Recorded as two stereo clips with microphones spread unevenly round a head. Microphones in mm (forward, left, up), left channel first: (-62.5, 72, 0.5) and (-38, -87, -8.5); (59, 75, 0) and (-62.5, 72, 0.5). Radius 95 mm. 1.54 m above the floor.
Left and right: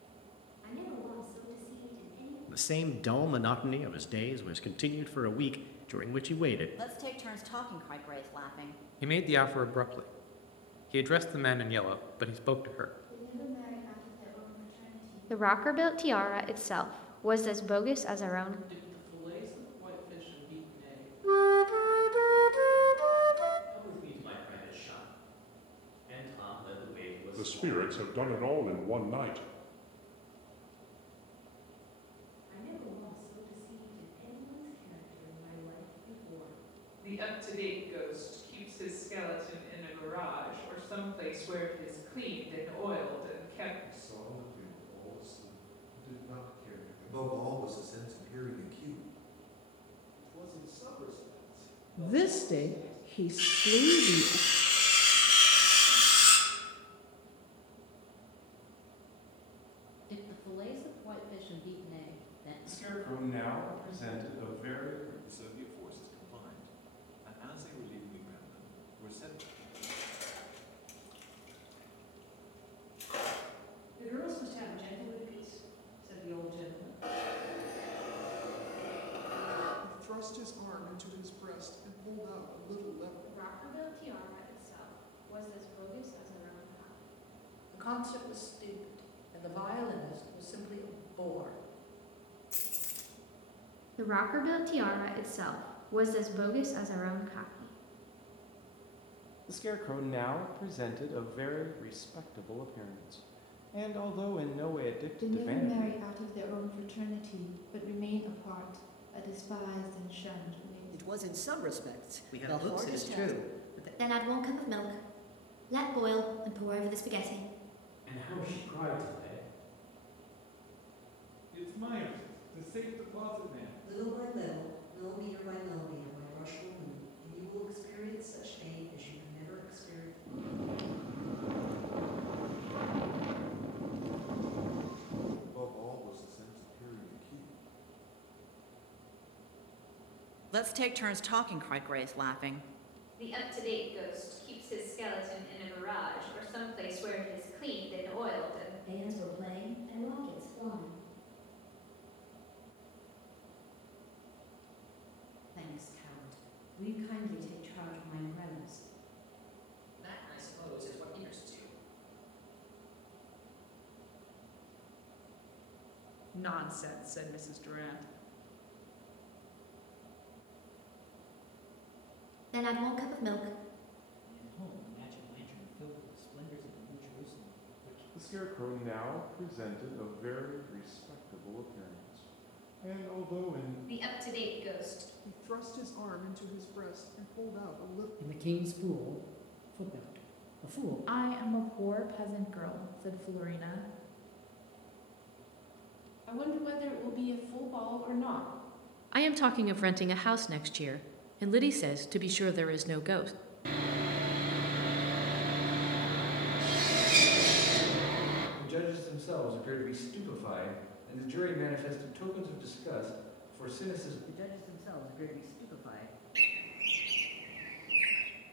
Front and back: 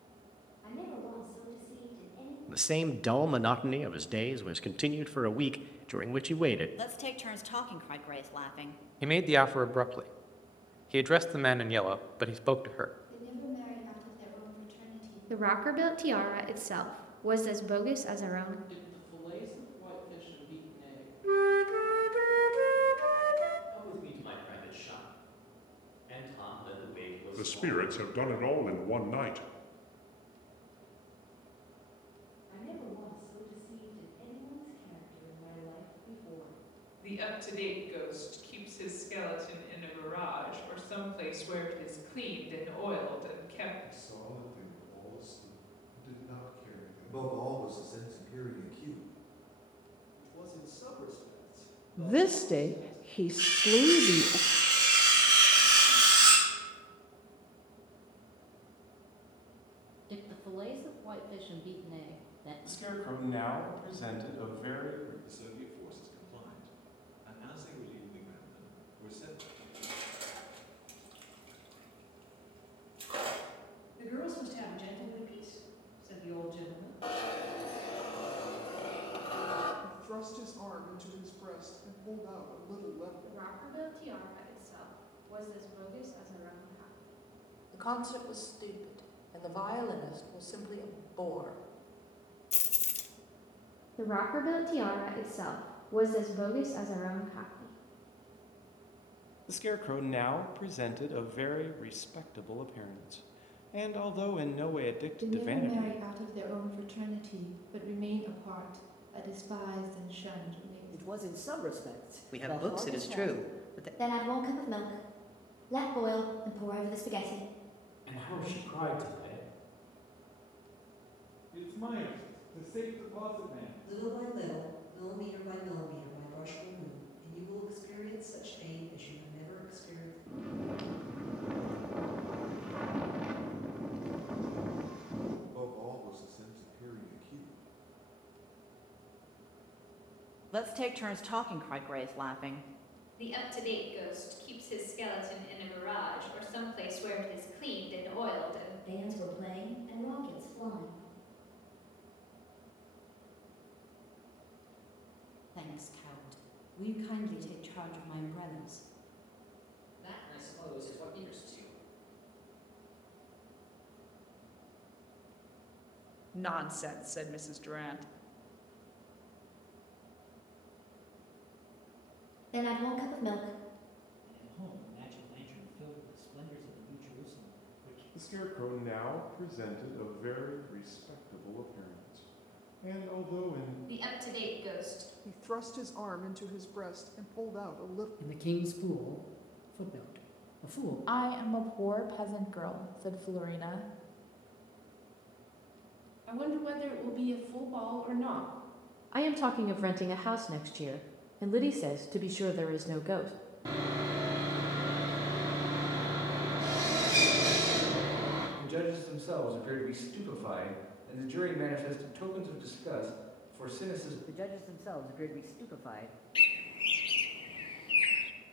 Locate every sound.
0.6 s a woman speaking: 75° right, 3.5 m; by 2.4 s 65° right, 4.5 m
2.5 s a man speaking: 100° left, 0.5 m
6.8 s a woman speaking: 30° left, 0.9 m
9.0 s a man speaking: 95° left, 0.6 m
13.1 s a woman speaking: 25° left, 4.5 m
15.3 s a woman speaking: 175° right, 0.9 m
18.7 s a woman speaking: 55° right, 3.5 m
21.2 s a flute: 145° right, 0.7 m
23.7 s a man speaking: 30° right, 5.5 m
27.4 s a man speaking: 15° right, 1.0 m
32.5 s a woman speaking: 55° right, 4.5 m
37.0 s a woman speaking: 5° right, 4 m
43.8 s a man speaking: 20° right, 6 m
47.0 s a man speaking: 80° right, 4.5 m
50.2 s a man speaking: 15° right, 5 m
52.0 s a woman speaking: 85° left, 0.6 m
53.4 s cutlery clinking: 125° left, 6 m
60.1 s a woman speaking: 130° left, 1.6 m
62.6 s a man speaking: 45° left, 3.5 m
65.2 s a man speaking: 160° right, 4 m
69.4 s cutlery clinking: 145° left, 1.6 m
74.0 s a woman speaking: 20° right, 7.5 m
77.0 s a zipper: 45° left, 2 m
79.8 s a woman speaking: 95° right, 2 m
83.2 s a woman speaking: 145° left, 7 m
87.7 s a woman speaking: 60° left, 3 m
92.5 s keys jangling: 25° left, 0.8 m
94.0 s a woman speaking: 75° right, 1.0 m
99.5 s a man speaking: 30° left, 1.0 m
105.2 s a woman speaking: 145° left, 2 m
110.9 s a man speaking: 95° right, 1.1 m
112.3 s a man speaking: 85° left, 1.4 m
114.0 s a woman speaking: 75° right, 1.8 m
118.1 s a man speaking: 35° left, 3.5 m
121.5 s a man speaking: 75° right, 2.5 m
123.8 s a woman speaking: 35° right, 7.5 m
130.3 s snoring: 100° right, 1.1 m
135.5 s a man speaking: 150° left, 1.6 m
140.5 s a woman speaking: 95° right, 0.6 m
143.2 s a woman speaking: 10° left, 5 m
148.8 s a woman speaking: 30° right, 6.5 m
155.6 s a woman speaking: 45° left, 2.5 m
160.0 s a man speaking: 55° right, 5.5 m
166.3 s a woman speaking: 90° left, 1.5 m
172.5 s a woman speaking: 50° right, 1.3 m
174.2 s a man speaking: 155° left, 7.5 m
178.2 s a man speaking: 5° left, 1.2 m
183.9 s a woman speaking: 130° left, 6.5 m
185.2 s a woman speaking: 90° left, 0.8 m
188.2 s a man speaking: 30° right, 1.3 m
191.1 s a woman speaking: 60° left, 1.5 m
196.3 s a woman speaking: 150° left, 3.5 m
199.1 s a woman speaking: 100° right, 0.6 m
203.7 s sawing: 110° right, 1.8 m
208.6 s a man speaking: 145° left, 5.5 m
214.3 s a man speaking: 75° left, 1.0 m
216.3 s a bird: 20° right, 0.5 m